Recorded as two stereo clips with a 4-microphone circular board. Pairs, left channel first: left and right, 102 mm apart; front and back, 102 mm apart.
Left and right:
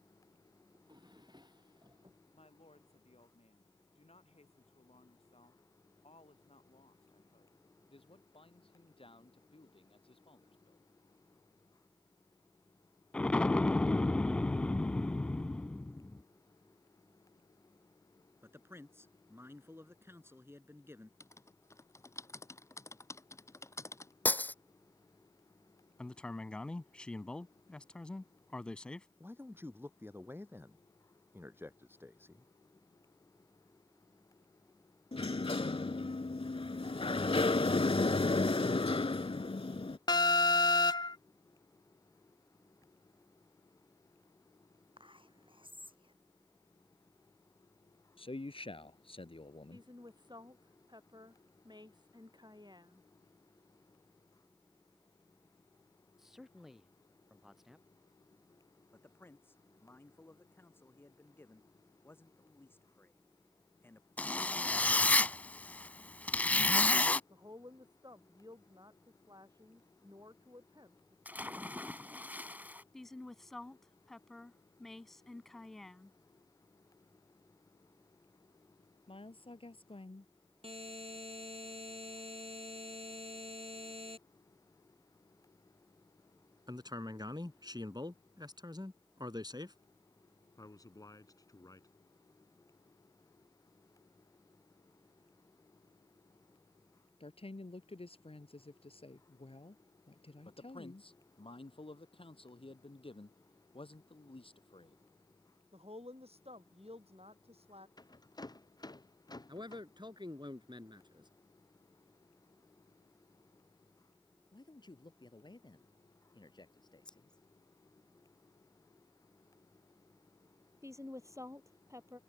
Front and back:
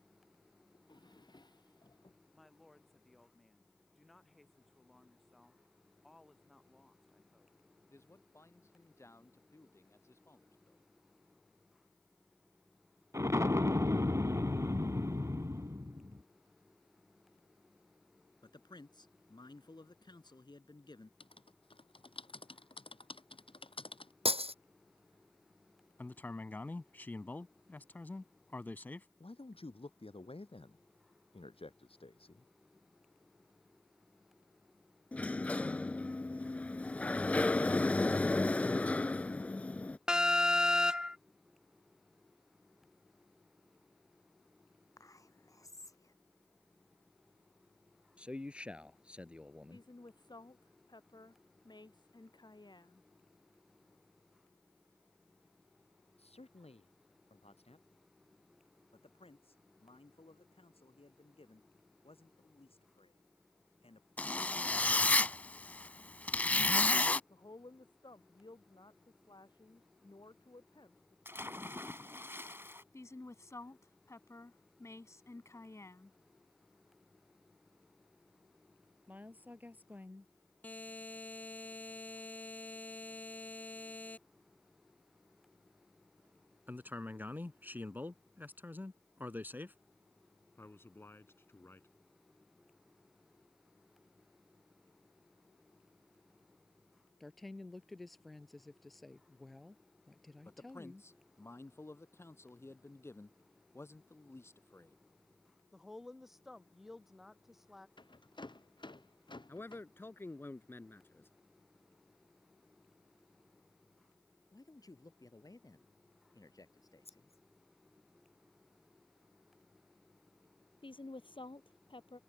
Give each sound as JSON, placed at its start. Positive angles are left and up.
{"t": 0.7, "sound": "a drawer", "azimuth_deg": -45}
{"t": 2.3, "sound": "a woman speaking", "azimuth_deg": 90}
{"t": 7.9, "sound": "a man speaking", "azimuth_deg": 65}
{"t": 13.1, "sound": "an explosion", "azimuth_deg": 160}
{"t": 18.4, "sound": "a man speaking", "azimuth_deg": -30}
{"t": 21.2, "sound": "writing", "azimuth_deg": 30}
{"t": 24.2, "sound": "breaking glass", "azimuth_deg": 165}
{"t": 26.0, "sound": "a man speaking", "azimuth_deg": 30}
{"t": 29.2, "sound": "a man speaking", "azimuth_deg": -20}
{"t": 35.1, "sound": "a sliding door", "azimuth_deg": 75}
{"t": 40.1, "sound": "an alarm", "azimuth_deg": 100}
{"t": 45.0, "sound": "whispering", "azimuth_deg": -55}
{"t": 48.2, "sound": "a man speaking", "azimuth_deg": 100}
{"t": 49.7, "sound": "a woman speaking", "azimuth_deg": -45}
{"t": 56.2, "sound": "a man speaking", "azimuth_deg": -5}
{"t": 58.9, "sound": "a man speaking", "azimuth_deg": 20}
{"t": 64.2, "sound": "a zipper", "azimuth_deg": 45}
{"t": 67.3, "sound": "a woman speaking", "azimuth_deg": -40}
{"t": 71.2, "sound": "a splash", "azimuth_deg": -145}
{"t": 72.9, "sound": "a woman speaking", "azimuth_deg": 5}
{"t": 79.1, "sound": "a woman speaking", "azimuth_deg": 110}
{"t": 80.6, "sound": "a buzzer", "azimuth_deg": -75}
{"t": 86.7, "sound": "a man speaking", "azimuth_deg": -115}
{"t": 90.6, "sound": "a man speaking", "azimuth_deg": 55}
{"t": 97.2, "sound": "a woman speaking", "azimuth_deg": 90}
{"t": 100.5, "sound": "a man speaking", "azimuth_deg": 65}
{"t": 105.7, "sound": "a woman speaking", "azimuth_deg": -95}
{"t": 108.0, "sound": "a rattle", "azimuth_deg": 40}
{"t": 109.5, "sound": "a man speaking", "azimuth_deg": -65}
{"t": 114.5, "sound": "a man speaking", "azimuth_deg": 50}
{"t": 117.0, "sound": "scissors", "azimuth_deg": 10}
{"t": 120.8, "sound": "a woman speaking", "azimuth_deg": -30}